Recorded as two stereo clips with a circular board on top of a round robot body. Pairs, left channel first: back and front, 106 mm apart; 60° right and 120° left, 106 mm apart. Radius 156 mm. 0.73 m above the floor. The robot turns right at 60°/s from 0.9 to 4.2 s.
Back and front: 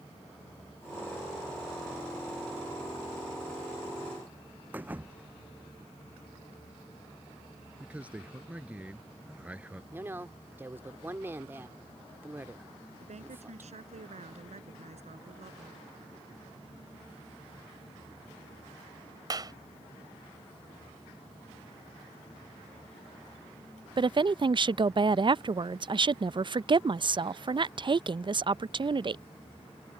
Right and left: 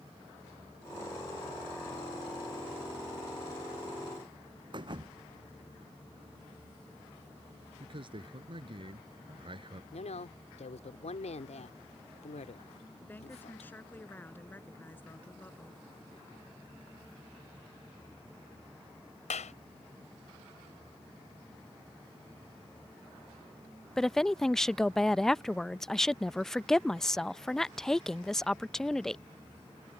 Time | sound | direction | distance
4.7 | a thud | 75° left | ?
7.8 | a man speaking | 80° left | ?
9.9 | a woman speaking | 70° right | ?
13.0 | a woman speaking | 10° left | ?
19.3 | a clap | 55° right | ?
24.0 | a woman speaking | 25° left | ?